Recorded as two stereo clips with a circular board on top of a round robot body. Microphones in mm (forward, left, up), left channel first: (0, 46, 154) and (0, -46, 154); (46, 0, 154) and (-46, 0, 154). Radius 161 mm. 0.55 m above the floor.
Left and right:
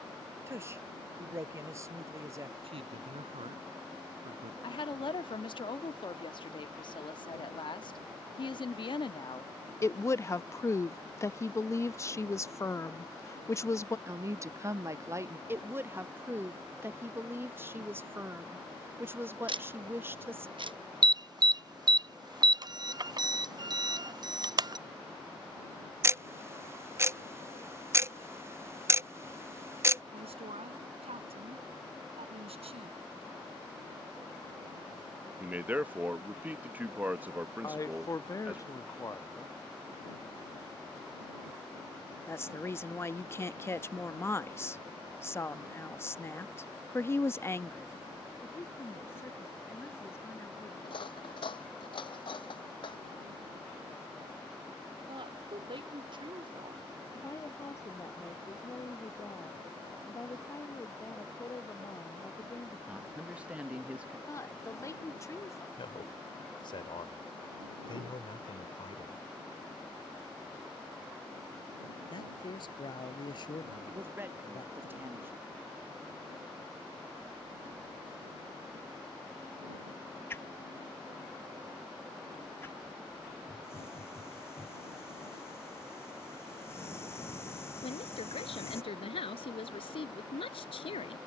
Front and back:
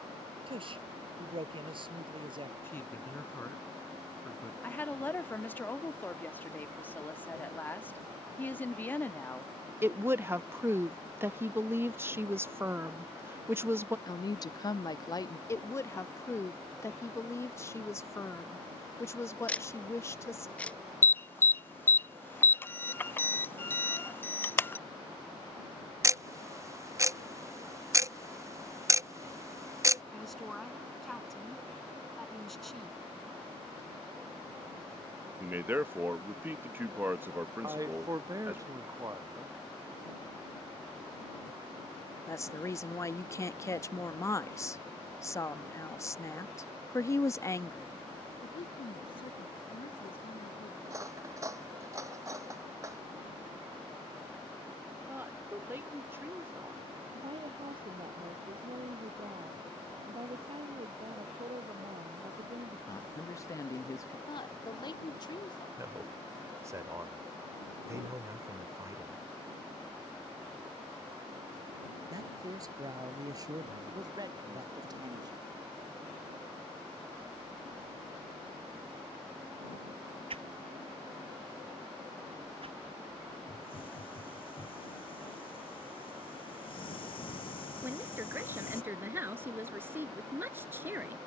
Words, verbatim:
Tush, he broke in as smoothly as ever. ठीक है, मैं थोड़ा अ, I had a letter from Mister Oglethorpe yesterday, Priscilla said at last. He is in Vienna now. It would have proved that he believed she was firm, which was what He'll need to come like lightning. It would have proved that he believed she was firm, which was what she wished to say. Miss Dora, Captain, that means chief. You may therefore repeat the two parts of our principle. I forbear as to inquire. That's the reason why you can't catch more mice, Solomon Owl snapped, for he was angry. Not the latent trees are. Buy a house in that lake was nearly the dad. By the time we had bought a quarter of a mile, I began to not understanding his. But the latent trees are. No, said Arnold. They know nothing of fighting. That fierce brow reassured him. It was red but with a tiny frown. When Mister Gresham entered the house, he was received with much cheering.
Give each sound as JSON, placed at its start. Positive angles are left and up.
{"t": 0.5, "sound": "a man speaking", "azimuth_deg": -155}
{"t": 2.6, "sound": "a man speaking", "azimuth_deg": -70}
{"t": 4.6, "sound": "a woman speaking", "azimuth_deg": 70}
{"t": 9.8, "sound": "a woman speaking", "azimuth_deg": 130}
{"t": 14.1, "sound": "a woman speaking", "azimuth_deg": -35}
{"t": 15.5, "sound": "a woman speaking", "azimuth_deg": -40}
{"t": 19.5, "sound": "ticking", "azimuth_deg": -75}
{"t": 21.0, "sound": "an alarm", "azimuth_deg": -65}
{"t": 26.0, "sound": "ticking", "azimuth_deg": -140}
{"t": 30.1, "sound": "a woman speaking", "azimuth_deg": -90}
{"t": 35.4, "sound": "a man speaking", "azimuth_deg": -140}
{"t": 37.6, "sound": "a man speaking", "azimuth_deg": 135}
{"t": 42.3, "sound": "a woman speaking", "azimuth_deg": 40}
{"t": 48.4, "sound": "a woman speaking", "azimuth_deg": 25}
{"t": 50.8, "sound": "cutlery clinking", "azimuth_deg": 120}
{"t": 55.1, "sound": "a woman speaking", "azimuth_deg": -115}
{"t": 57.1, "sound": "a woman speaking", "azimuth_deg": 150}
{"t": 62.9, "sound": "a man speaking", "azimuth_deg": -20}
{"t": 64.3, "sound": "a woman speaking", "azimuth_deg": 35}
{"t": 65.8, "sound": "a man speaking", "azimuth_deg": 120}
{"t": 72.1, "sound": "a man speaking", "azimuth_deg": 130}
{"t": 73.9, "sound": "a man speaking", "azimuth_deg": -150}
{"t": 80.3, "sound": "a whoosh", "azimuth_deg": 155}
{"t": 83.5, "sound": "a hiss", "azimuth_deg": 25}
{"t": 87.8, "sound": "a woman speaking", "azimuth_deg": 110}